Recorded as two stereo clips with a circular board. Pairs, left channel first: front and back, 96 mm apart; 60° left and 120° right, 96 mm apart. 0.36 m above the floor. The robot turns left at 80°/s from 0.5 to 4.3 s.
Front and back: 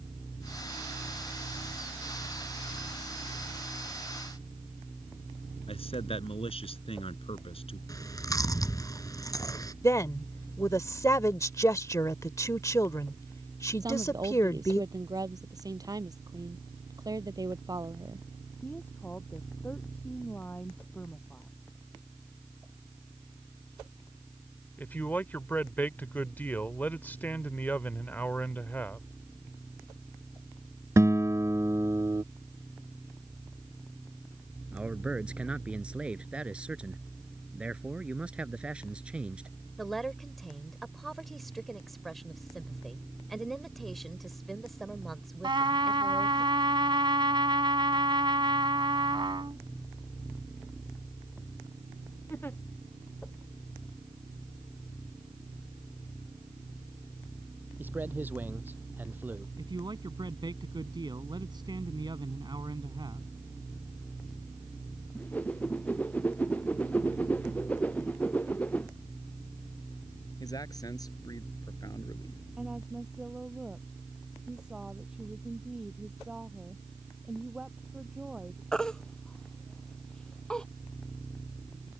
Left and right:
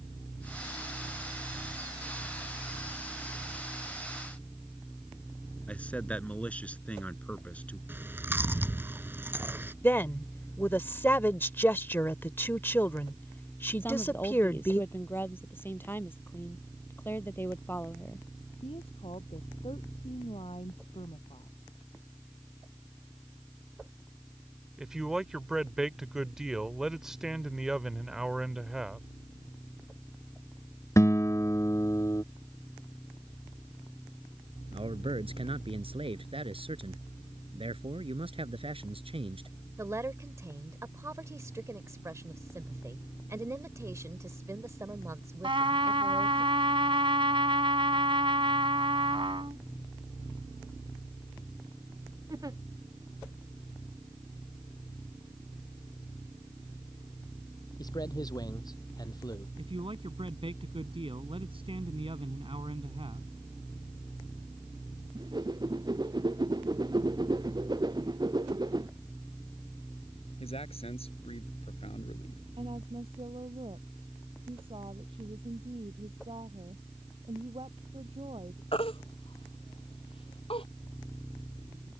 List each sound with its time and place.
5.7 s a man speaking: 15° right
7.9 s chewing: 55° right
9.8 s a woman speaking: 10° left
13.8 s a woman speaking: 125° left
18.6 s a woman speaking: 75° left
24.8 s a man speaking: 45° right
31.0 s a guitar: 120° left
34.7 s a man speaking: 100° right
39.8 s a woman speaking: 85° right
45.4 s a trumpet: 145° right
52.3 s a giggle: 70° right
57.8 s a man speaking: 110° left
59.6 s a man speaking: 140° right
65.2 s a whoosh: 75° right
70.4 s a man speaking: 50° left
72.6 s a woman speaking: 100° right
78.7 s a baby crying: 85° left